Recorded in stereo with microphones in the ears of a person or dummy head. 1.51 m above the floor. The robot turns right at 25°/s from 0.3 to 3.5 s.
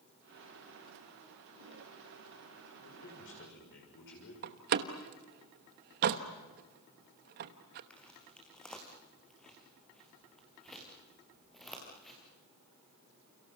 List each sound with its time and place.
2.8 s a man speaking: 80° left, 6.5 m; by 4.3 s 65° left (ahead or behind), 6.5 m
4.4 s a door slam: 45° right (ahead or behind), 1.0 m
7.9 s footsteps: 5° left (ahead or behind), 4 m; by 12.2 s centre (ahead or behind), 8 m